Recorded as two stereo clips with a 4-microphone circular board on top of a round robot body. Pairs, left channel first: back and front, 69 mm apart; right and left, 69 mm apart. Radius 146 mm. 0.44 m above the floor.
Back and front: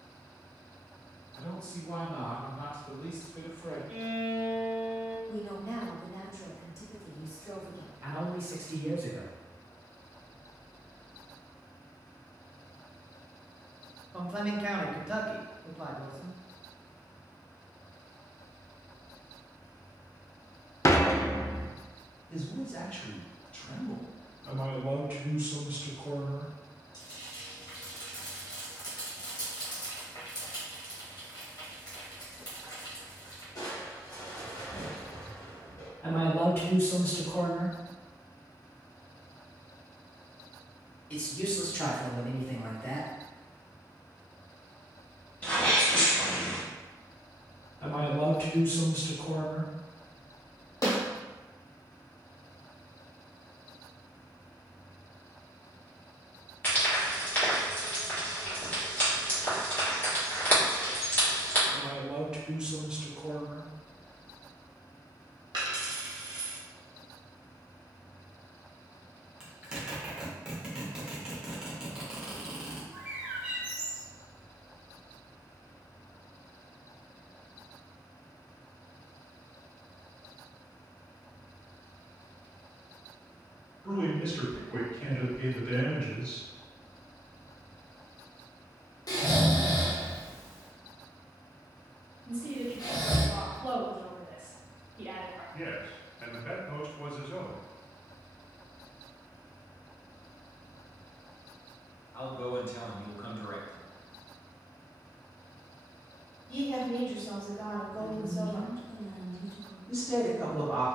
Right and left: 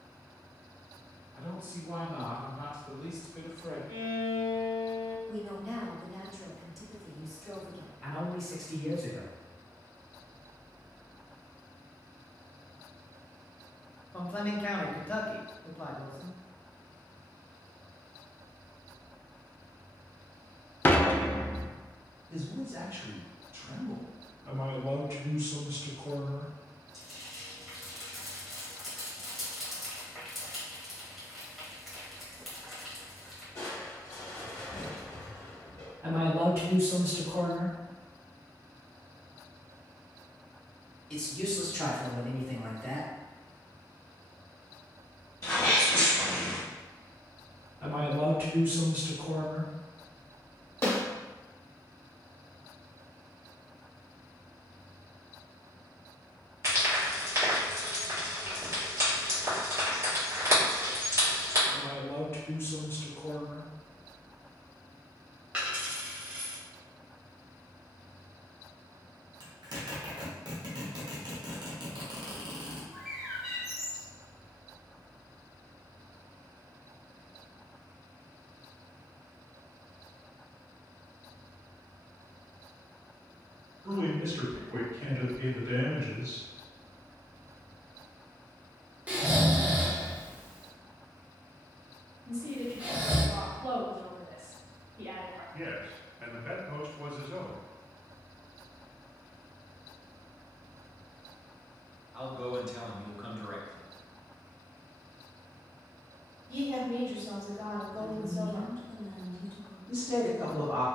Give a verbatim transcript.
I don't see why not. I'm not the least bit afraid. We know now the natural antipathy you strove against. And only sixty years ago. From Fleming County, Kentucky, replied Wilson. His voice actually trembled. Am I allowed to do so, Mister Coroner? Am I allowed to do so, Mister Coroner? It's useless trifling with anything like that. Am I allowed to do so, Mister Coroner? Am I allowed to do so, Mister Coroner? Surely Mister Pickwick can't have paid the damages. And see that you can't walk clothes over this, he added. Yes, and the bedpost was his own. I'll go and tell him you'll come directly. Ye have made yourselves a god of gold and silver. Instead, a couple of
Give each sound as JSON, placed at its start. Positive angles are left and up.
{"t": 1.3, "sound": "a man speaking", "azimuth_deg": 115, "distance_m": 1.8}
{"t": 3.9, "sound": "a violin", "azimuth_deg": 40, "distance_m": 1.1}
{"t": 5.3, "sound": "a woman speaking", "azimuth_deg": 175, "distance_m": 1.6}
{"t": 8.0, "sound": "a man speaking", "azimuth_deg": -15, "distance_m": 1.6}
{"t": 14.1, "sound": "a man speaking", "azimuth_deg": -55, "distance_m": 0.7}
{"t": 20.9, "sound": "dishes clattering", "azimuth_deg": -150, "distance_m": 0.5}
{"t": 22.3, "sound": "a man speaking", "azimuth_deg": 120, "distance_m": 1.1}
{"t": 24.4, "sound": "a man speaking", "azimuth_deg": 55, "distance_m": 1.9}
{"t": 26.9, "sound": "frying", "azimuth_deg": 175, "distance_m": 1.1}
{"t": 33.5, "sound": "crushing", "azimuth_deg": -145, "distance_m": 0.8}
{"t": 36.0, "sound": "a man speaking", "azimuth_deg": 130, "distance_m": 1.8}
{"t": 41.1, "sound": "a man speaking", "azimuth_deg": -150, "distance_m": 1.4}
{"t": 45.4, "sound": "a sneeze", "azimuth_deg": -125, "distance_m": 1.0}
{"t": 47.8, "sound": "a man speaking", "azimuth_deg": 140, "distance_m": 1.8}
{"t": 50.8, "sound": "a snare drum", "azimuth_deg": -150, "distance_m": 1.1}
{"t": 56.6, "sound": "frying", "azimuth_deg": 125, "distance_m": 1.3}
{"t": 61.7, "sound": "a man speaking", "azimuth_deg": -70, "distance_m": 0.8}
{"t": 65.5, "sound": "a dropped coin", "azimuth_deg": 15, "distance_m": 0.7}
{"t": 69.4, "sound": "a zipper", "azimuth_deg": 75, "distance_m": 0.8}
{"t": 72.9, "sound": "a bird", "azimuth_deg": 25, "distance_m": 1.2}
{"t": 83.8, "sound": "a man speaking", "azimuth_deg": 115, "distance_m": 1.5}
{"t": 89.1, "sound": "snoring", "azimuth_deg": 155, "distance_m": 0.6}
{"t": 92.3, "sound": "a woman speaking", "azimuth_deg": 60, "distance_m": 1.2}
{"t": 95.5, "sound": "a man speaking", "azimuth_deg": 135, "distance_m": 0.8}
{"t": 102.1, "sound": "a man speaking", "azimuth_deg": 160, "distance_m": 0.9}
{"t": 106.5, "sound": "a woman speaking", "azimuth_deg": 120, "distance_m": 1.6}
{"t": 108.0, "sound": "a woman speaking", "azimuth_deg": -145, "distance_m": 1.2}
{"t": 109.9, "sound": "a woman speaking", "azimuth_deg": 105, "distance_m": 1.5}